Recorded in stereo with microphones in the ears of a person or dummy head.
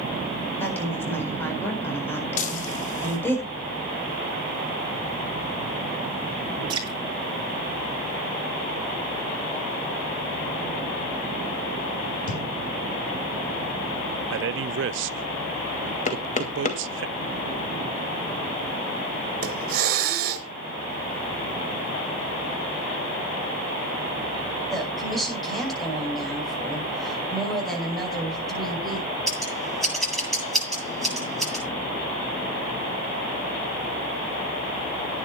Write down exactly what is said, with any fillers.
Lagyan natin ng hardware para makakit sa konti. At any risk, the boat's head. The commission can't go on now for more than another three weeks.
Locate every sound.
0.6 s a woman speaking: 15° left (ahead or behind), 5 m
2.4 s dishes clattering: 50° left (ahead or behind), 3 m
6.7 s dripping: 25° right (ahead or behind), 6.5 m
12.3 s a thud: 50° left (ahead or behind), 5.5 m
14.3 s a man speaking: 65° right (ahead or behind), 0.5 m
16.1 s knocking: 40° left (ahead or behind), 1.5 m
19.4 s a hiss: 55° right (ahead or behind), 3.5 m
24.7 s a woman speaking: centre (ahead or behind), 6 m
29.3 s scissors: 5° left (ahead or behind), 10 m